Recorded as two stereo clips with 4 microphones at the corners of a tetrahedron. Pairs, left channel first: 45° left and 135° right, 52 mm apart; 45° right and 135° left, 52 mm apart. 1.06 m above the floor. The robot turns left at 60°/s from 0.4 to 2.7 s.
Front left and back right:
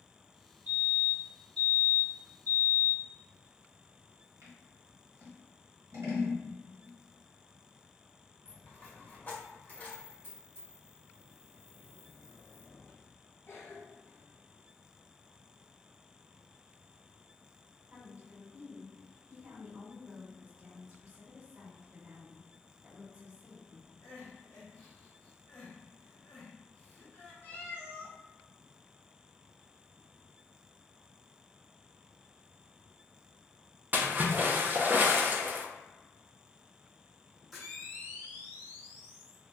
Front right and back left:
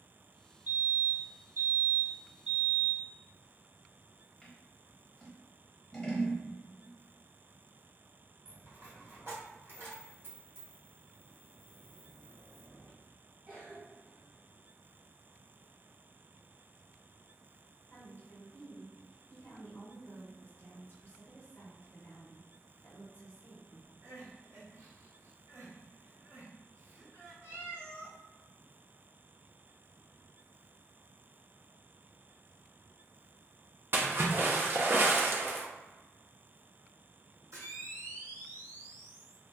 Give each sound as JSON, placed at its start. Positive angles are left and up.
{"t": 0.7, "sound": "a fire alarm", "azimuth_deg": -170, "distance_m": 1.9}
{"t": 4.4, "sound": "scissors", "azimuth_deg": -125, "distance_m": 1.2}
{"t": 8.4, "sound": "a dropped coin", "azimuth_deg": 100, "distance_m": 2.0}
{"t": 13.5, "sound": "a cough", "azimuth_deg": 70, "distance_m": 1.6}
{"t": 17.9, "sound": "a woman speaking", "azimuth_deg": -65, "distance_m": 1.1}
{"t": 24.0, "sound": "crying", "azimuth_deg": 125, "distance_m": 1.6}
{"t": 27.4, "sound": "a cat meowing", "azimuth_deg": 90, "distance_m": 1.7}
{"t": 33.9, "sound": "a splash", "azimuth_deg": 175, "distance_m": 0.6}
{"t": 37.5, "sound": "a camera shutter", "azimuth_deg": 140, "distance_m": 1.3}